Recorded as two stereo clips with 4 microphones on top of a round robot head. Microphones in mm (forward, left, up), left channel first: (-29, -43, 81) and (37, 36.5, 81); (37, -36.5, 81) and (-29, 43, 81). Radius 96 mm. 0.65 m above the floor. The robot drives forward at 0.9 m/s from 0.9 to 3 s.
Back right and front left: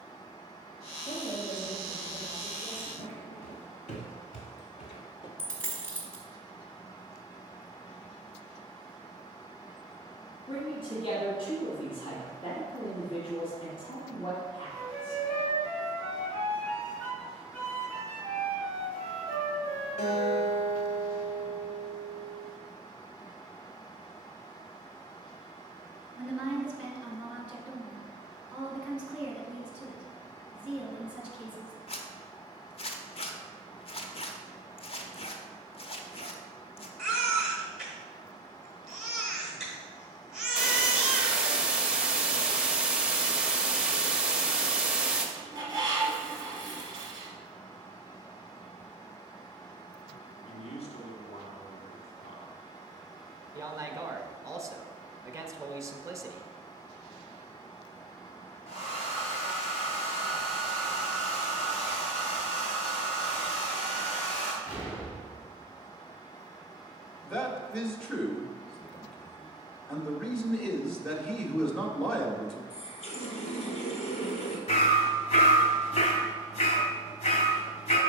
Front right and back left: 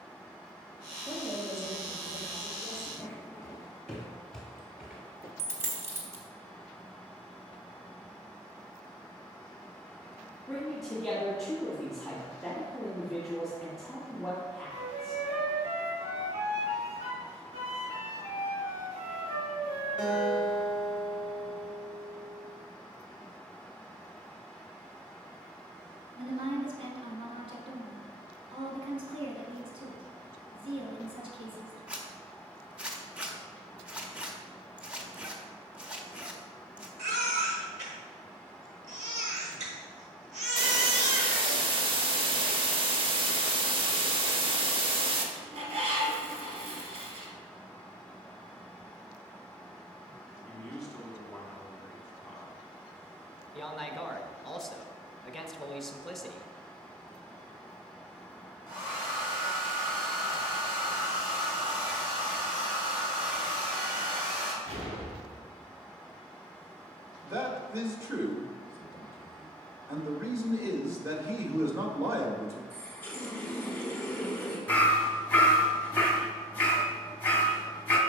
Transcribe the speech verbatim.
Bring together two of these hypothetical individuals and tell me what happens. When the mind is bent on one object only, all becomes clear that leads to it. Zeal in such cases. Be on thy guard, also, against holy simplicity. That is true, and the reason is that he who is not liable to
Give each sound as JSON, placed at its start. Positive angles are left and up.
{"t": 1.1, "sound": "a woman speaking", "azimuth_deg": -165, "distance_m": 1.7}
{"t": 3.0, "sound": "footsteps", "azimuth_deg": -130, "distance_m": 1.9}
{"t": 5.4, "sound": "a dropped coin", "azimuth_deg": 150, "distance_m": 0.8}
{"t": 10.5, "sound": "a man speaking", "azimuth_deg": -140, "distance_m": 1.8}
{"t": 14.7, "sound": "a flute", "azimuth_deg": 155, "distance_m": 2.5}
{"t": 20.0, "sound": "a guitar", "azimuth_deg": -150, "distance_m": 1.5}
{"t": 26.2, "sound": "a woman speaking", "azimuth_deg": 125, "distance_m": 2.5}
{"t": 31.9, "sound": "a zipper", "azimuth_deg": -150, "distance_m": 0.8}
{"t": 37.0, "sound": "a baby crying", "azimuth_deg": 135, "distance_m": 1.3}
{"t": 40.6, "sound": "a hiss", "azimuth_deg": 130, "distance_m": 1.0}
{"t": 45.4, "sound": "a bird", "azimuth_deg": 115, "distance_m": 1.7}
{"t": 50.5, "sound": "a man speaking", "azimuth_deg": -140, "distance_m": 1.8}
{"t": 53.5, "sound": "a man speaking", "azimuth_deg": 35, "distance_m": 0.8}
{"t": 58.7, "sound": "a hair dryer", "azimuth_deg": -155, "distance_m": 1.5}
{"t": 64.6, "sound": "an explosion", "azimuth_deg": 130, "distance_m": 1.8}
{"t": 67.2, "sound": "a man speaking", "azimuth_deg": 150, "distance_m": 1.3}
{"t": 72.7, "sound": "a running tap", "azimuth_deg": -130, "distance_m": 1.4}
{"t": 74.7, "sound": "hammering", "azimuth_deg": -125, "distance_m": 0.9}